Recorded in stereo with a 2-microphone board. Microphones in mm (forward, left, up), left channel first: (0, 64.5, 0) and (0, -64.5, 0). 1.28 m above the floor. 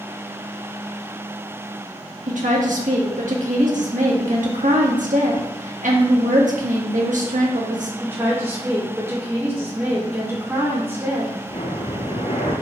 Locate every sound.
2.3 s a woman speaking: 80° right, 1.7 m
8.0 s a woman speaking: 15° right (ahead or behind), 1.8 m
11.5 s breathing: 80° left, 3.5 m